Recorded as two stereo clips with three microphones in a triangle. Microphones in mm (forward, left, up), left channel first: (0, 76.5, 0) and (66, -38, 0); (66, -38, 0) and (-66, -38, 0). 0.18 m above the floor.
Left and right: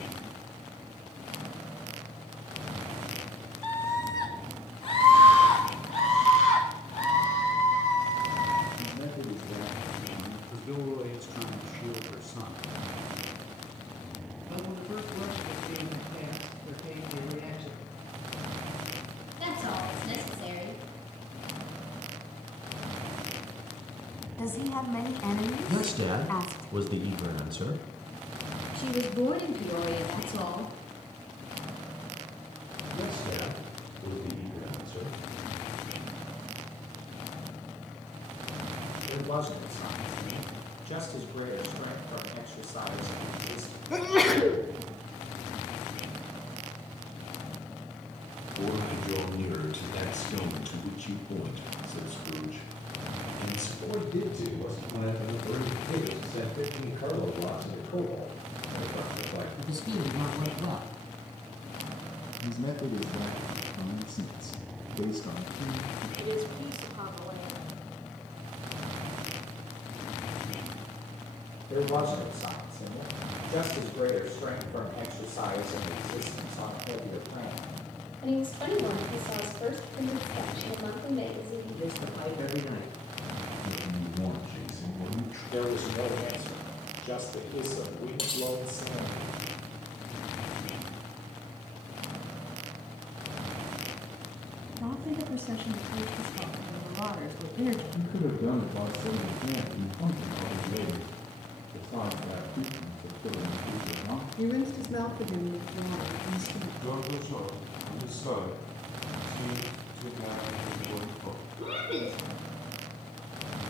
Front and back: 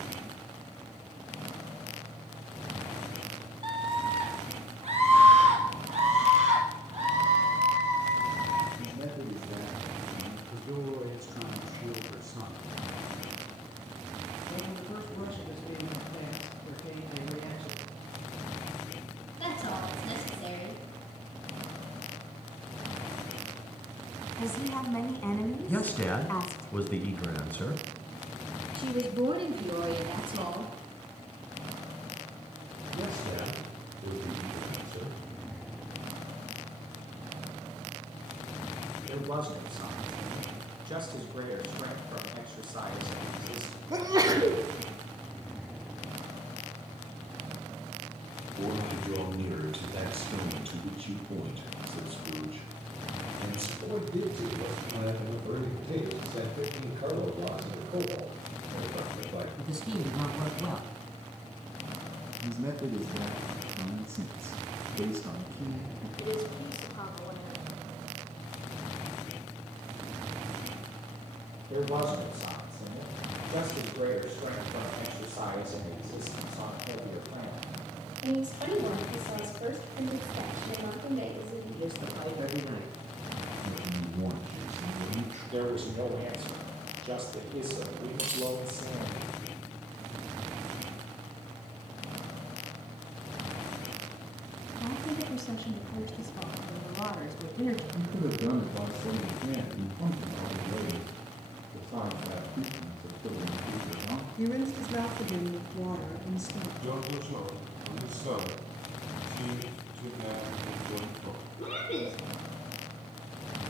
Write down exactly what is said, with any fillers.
Does he have many enemies? Yes, Dad, asked. Was the eager answer. She was born in Peoria, that's all. Yes, Dad, was the eager answer. It wasn't, son. Just his greater strength from exercise and wisdom. Or I draw nearer to that stone to which you point, said Scrooge. And Sport did too, was planting a burning ticket to send fifteen carload lots of the cobalt. But the scheme did not work well. His method is that of common sense, based on key. It is peace upon the land. There was no science in it, just as greater strength from exercise and existence on a heavier planet. And he's twenty-one, he saw his first printed sketch in a monthly magazine. He gets the pipe every night. There was no answer, just the hiss of wind-blown sand. After the procession approached the spot where the marauders were energetic. You could have done it by setting the camp in function all the way. Besides that treatment for killing the people, huh? He rinsed his mouth again with water and stopped. Don't go slow. On the slow. See, took out the one foot.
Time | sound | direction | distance
3.6 | a scream | 170° right | 1.3 m
8.7 | a man speaking | 145° left | 5.5 m
10.5 | a man speaking | 150° right | 1.4 m
14.5 | a man speaking | 20° left | 2.0 m
19.4 | a woman speaking | 25° right | 2.5 m
24.4 | a woman speaking | 60° left | 1.3 m
25.7 | a man speaking | 70° right | 1.4 m
28.8 | a woman speaking | 150° left | 2 m
32.9 | a man speaking | 175° left | 7 m
39.1 | a man speaking | 140° left | 2 m
43.9 | a sneeze | 150° right | 1.3 m
48.6 | a man speaking | 140° left | 4 m
53.8 | a man speaking | 140° left | 4.5 m
59.6 | a man speaking | 95° right | 1.5 m
62.4 | a man speaking | 130° left | 1.1 m
66.2 | a woman speaking | 30° right | 1.7 m
71.7 | a man speaking | 145° left | 5.5 m
78.2 | a woman speaking | 170° left | 5.5 m
81.7 | a man speaking | 150° left | 2 m
83.6 | a man speaking | 175° right | 2.5 m
85.5 | a man speaking | 135° left | 5 m
88.2 | cutlery clinking | 170° left | 3.5 m
94.8 | a woman speaking | 10° right | 1.4 m
97.9 | a man speaking | 140° left | 3 m
104.4 | a woman speaking | 65° left | 2.5 m
106.8 | a man speaking | 175° left | 5 m
111.6 | a woman speaking | 20° right | 3.5 m